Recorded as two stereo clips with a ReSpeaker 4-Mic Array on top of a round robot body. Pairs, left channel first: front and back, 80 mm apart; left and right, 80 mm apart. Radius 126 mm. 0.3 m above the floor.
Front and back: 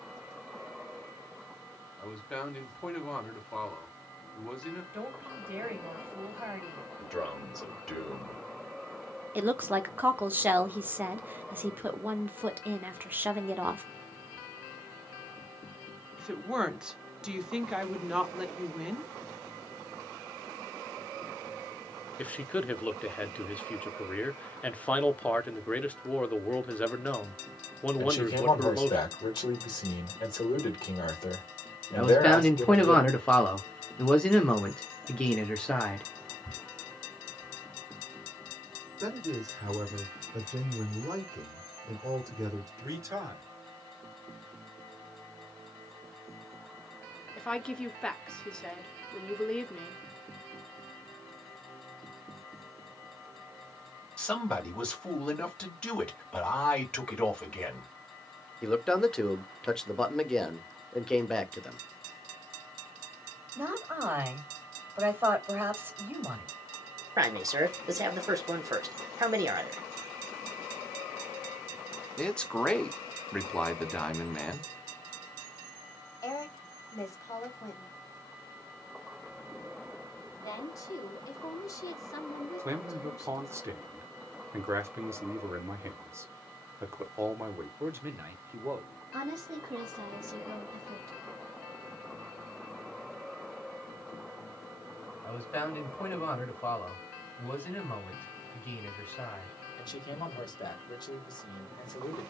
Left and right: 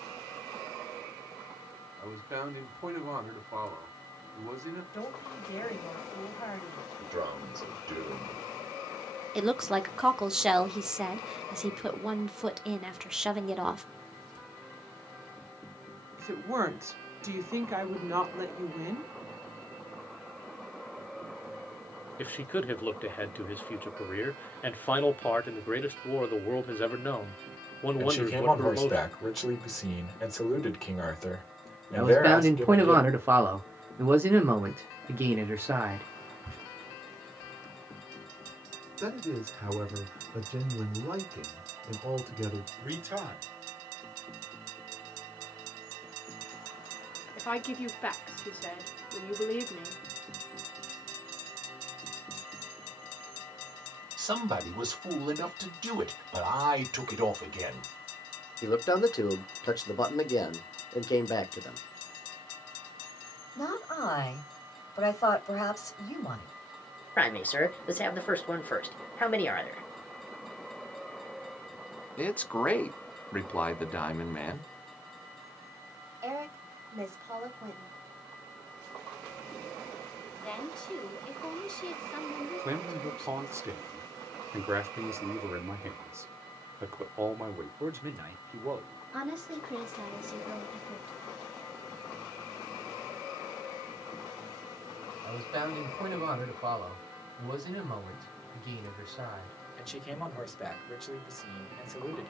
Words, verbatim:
I was bound in point of honor to follow. Who was in it? Don't call Jerry or foolhardy. The drums of doom. It looks like a cockle shell, he said, as he put one foot in after shoving it off. If it weren't, do you think I would not let you win? If she could have looked ahead to his future career and final part in the greatest war the world has ever known, one and wonders she came what on horseback, richly beseen, and saluted King Arthur. And I was bound in point of honor to follow, and was in a moment again at her side. That it is, however, a genuine liking in altogether three times. If I give you facts, he said, will you believe me? Somebody was fool enough to do it, but I took it off again. He looked down the tube, touched the button again, then came back to them. Not I, but I thought perhaps you might. Try me, sir. Let's have the first one first. How many are there? It's great, replied the Diamond Man. Eric, Miss Paula Quinton. Then, too, if only she had someone who... Clambering upon the stand and grasping his lever in my hands, I put all my weight. Towards midnight, he woke. Honestly criticize your own effort. I was bound in point of honor to follow, and was in a moment again at her side. And she came on horseback, richly beseen, and saluted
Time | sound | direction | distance
2.0 | a man speaking | 75° right | 1.8 m
4.9 | a woman speaking | 125° left | 2.5 m
7.0 | a man speaking | 80° right | 2 m
9.3 | a woman speaking | 165° right | 1.0 m
16.2 | a woman speaking | 105° right | 1.1 m
22.2 | a man speaking | 50° left | 1.0 m
28.0 | a man speaking | 10° left | 1.8 m
32.0 | a man speaking | 70° right | 1.0 m
36.5 | a squeak | 145° right | 2 m
39.0 | a man speaking | 150° right | 2.5 m
42.8 | a man speaking | 140° right | 2.5 m
47.4 | a woman speaking | 60° left | 0.9 m
54.2 | a man speaking | 75° right | 2.5 m
58.6 | a man speaking | 80° left | 1.3 m
63.5 | a woman speaking | 125° left | 2.5 m
67.2 | a man speaking | 150° left | 1.4 m
72.2 | a man speaking | 60° left | 0.9 m
76.2 | a woman speaking | 45° right | 2 m
80.3 | a woman speaking | 15° left | 2.0 m
82.6 | a man speaking | 135° right | 1.4 m
87.8 | a man speaking | 135° right | 1.3 m
89.1 | a woman speaking | 155° right | 1.8 m
95.2 | a man speaking | 65° right | 2.5 m
99.8 | a man speaking | 5° left | 1.7 m